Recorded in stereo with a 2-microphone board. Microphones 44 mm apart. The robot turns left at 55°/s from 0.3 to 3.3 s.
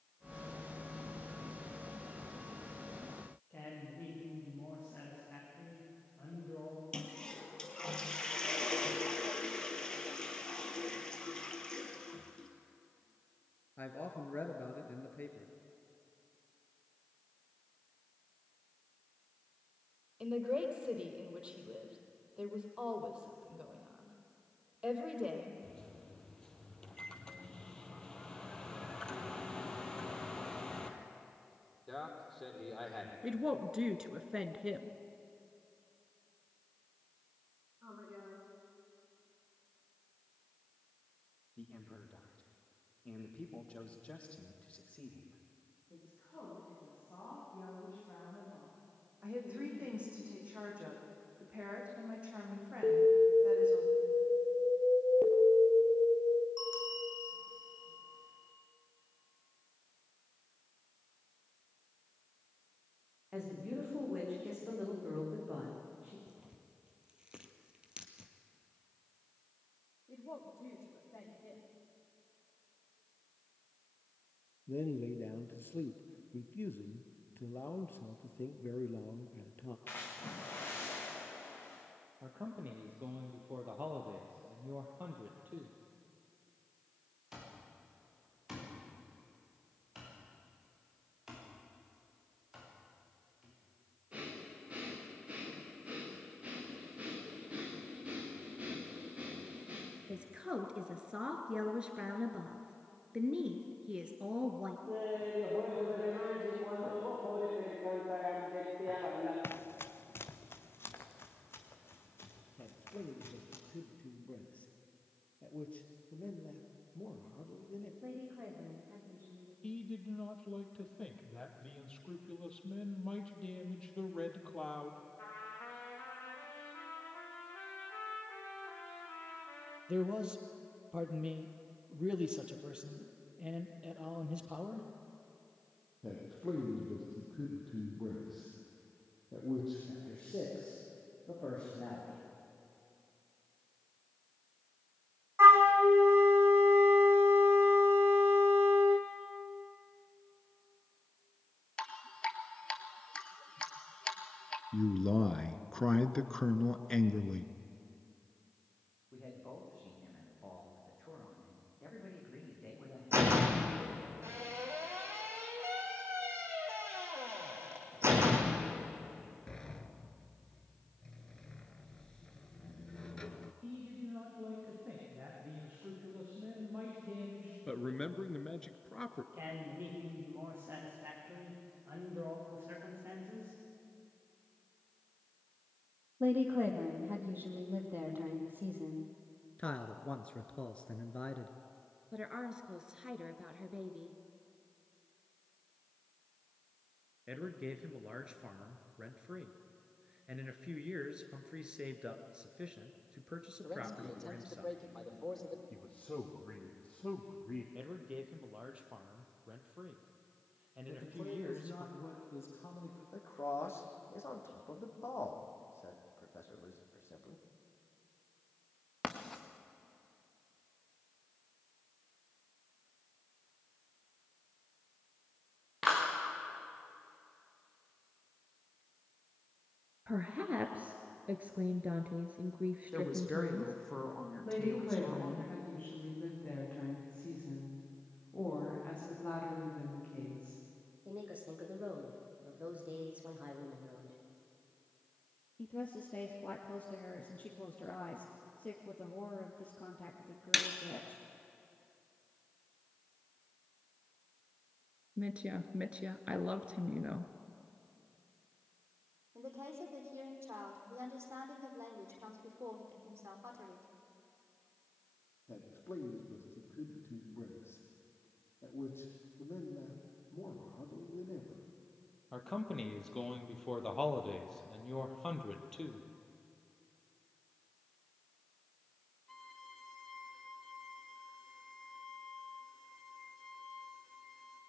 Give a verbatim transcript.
Can eating be more satisfactory on the go? I've often read about it in the paper. In the great city in which he lived, there was always something going on. Every day, It won't do to offend him. I had three things to take charge of: the parrot and my charming friend. That is all. As the beautiful witch kissed the little girl goodbye, she It won't do to offend him. Then he lay down to sleep, refusing to allow himself to think very long at a time. His coat is a soft yellowish brown above. Beneath, he is all white. Had flames of tube to embrace, at which the men laughed more heartily than ever. Lady Cleveland had mentioned it. He did not like to think that the unscrupulous men might damage the Red Cloud. There was, pardon me, really such a person, and at all in his power? Had flames of cupidity to embrace, at which Chapter six, The First Valley. You lie, cried the colonel angrily. We had both sheepmen fall at the Turon, and everybody agreed they were the He did not like to think that the unscrupulous men might damage. But remembering the magic proper. Can eating be more satisfactory under all the circumstances? Lady Cleveland had usually lived there during the season. Child at once repulsed and invited. But her arms closed tighter about her baby. Edward gave him a large farm, rent-free, and in a few years Humphrey saved up sufficient to purchase a property for himself. To break it by the force of it. He was so greedy, so greedy. Edward gave him a large farm, rent-free, and in but a few years... is not what is commonly... The cross is on top of the ball, said Professor Lucifer simply. Perhaps, exclaimed Dantes in grief-stricken tones. There was very little fur on their Lady tails. Lady Cleveland had usually lived there during the season, or, as has latterly been the case. They make us think of the road, of those days when highwaymen rode. He thrust his face quite close to hers, and she closed her eyes, sick with the horror of this contact with a girl's lips. Mitya, Mitya, I loved him, you know. In the case of the hearing child, the understanding of language comes before he can himself utter it. Had flames of cupidity to embrace, at which the men laughed more heartily than ever. Our company is going before the holidays, and your hundred too.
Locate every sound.
3.5 s a woman speaking: 35° left (ahead or behind), 8 m
6.9 s a toilet flushing: 20° left (ahead or behind), 2.5 m
13.8 s a man speaking: 45° left (ahead or behind), 2 m
20.2 s a woman speaking: 20° right (ahead or behind), 3.5 m
25.6 s a microwave: 15° left (ahead or behind), 3 m
31.9 s a man speaking: 5° left (ahead or behind), 4.5 m
33.2 s a woman speaking: 15° right (ahead or behind), 1.3 m
37.8 s a woman speaking: 55° right (ahead or behind), 9 m
41.6 s a man speaking: 25° left (ahead or behind), 4 m
45.9 s a woman speaking: 40° left (ahead or behind), 10 m
49.2 s a woman speaking: 25° right (ahead or behind), 7 m
52.8 s an alarm: 35° left (ahead or behind), 3 m
56.6 s a bell: 15° right (ahead or behind), 3 m
63.3 s a woman speaking: 15° right (ahead or behind), 9 m
66.3 s tearing paper: 20° right (ahead or behind), 2 m
70.1 s a woman speaking: 70° left (ahead or behind), 6 m
74.7 s a man speaking: 50° left (ahead or behind), 1.9 m
79.9 s a splash: 50° left (ahead or behind), 8.5 m
82.2 s a man speaking: 45° right (ahead or behind), 2.5 m
87.3 s an alarm clock: 10° right (ahead or behind), 10 m
94.1 s breathing: 30° right (ahead or behind), 7.5 m
100.1 s a woman speaking: 20° right (ahead or behind), 1.9 m
104.9 s laughter: 20° right (ahead or behind), 5 m
109.4 s running footsteps: 60° left (ahead or behind), 0.6 m; by 113.6 s 65° left (ahead or behind), 6 m
112.6 s a man speaking: 30° left (ahead or behind), 3 m
118.0 s a woman speaking: 40° right (ahead or behind), 6.5 m
119.6 s a man speaking: 15° left (ahead or behind), 3 m
125.2 s a trumpet: 55° left (ahead or behind), 6 m
129.9 s a man speaking: 20° right (ahead or behind), 3 m
136.0 s a man speaking: centre (ahead or behind), 4.5 m
139.9 s a man speaking: 25° left (ahead or behind), 5.5 m
145.4 s a flute: 60° right (ahead or behind), 1.8 m
151.8 s dripping: 25° left (ahead or behind), 1.4 m
154.7 s a man speaking: 15° left (ahead or behind), 1.1 m
159.1 s a man speaking: 20° left (ahead or behind), 7.5 m
163.1 s a door slam: 70° right (ahead or behind), 4 m
169.5 s a sliding door: 20° left (ahead or behind), 1.3 m
173.6 s a man speaking: 30° right (ahead or behind), 6.5 m
177.7 s a man speaking: 15° left (ahead or behind), 1.3 m
179.3 s a woman speaking: 50° right (ahead or behind), 8 m
186.2 s a woman speaking: 50° right (ahead or behind), 3 m
189.6 s a man speaking: 25° left (ahead or behind), 1.2 m
192.1 s a woman speaking: 20° right (ahead or behind), 1.7 m
197.3 s a man speaking: 20° right (ahead or behind), 2.0 m
203.6 s a man speaking: 5° left (ahead or behind), 5 m
205.7 s a man speaking: 25° left (ahead or behind), 3 m
207.8 s a man speaking: 25° right (ahead or behind), 2.5 m
210.9 s a man speaking: 65° left (ahead or behind), 4.5 m
213.1 s a man speaking: 70° left (ahead or behind), 4 m
219.0 s writing: 10° left (ahead or behind), 2 m
225.8 s a clap: centre (ahead or behind), 6.5 m
230.1 s a woman speaking: 35° right (ahead or behind), 1.5 m
232.9 s a woman speaking: 10° left (ahead or behind), 4.5 m
234.4 s a woman speaking: 30° left (ahead or behind), 7 m
241.1 s a woman speaking: 30° right (ahead or behind), 5 m
245.6 s a woman speaking: 30° left (ahead or behind), 2.5 m
250.5 s a snare drum: centre (ahead or behind), 1.5 m
255.2 s a woman speaking: 30° right (ahead or behind), 1.3 m
259.4 s a woman speaking: 75° right (ahead or behind), 4.5 m
265.5 s a man speaking: 65° left (ahead or behind), 4.5 m
272.3 s a man speaking: 10° left (ahead or behind), 2.5 m
279.3 s a violin: 10° left (ahead or behind), 4.5 m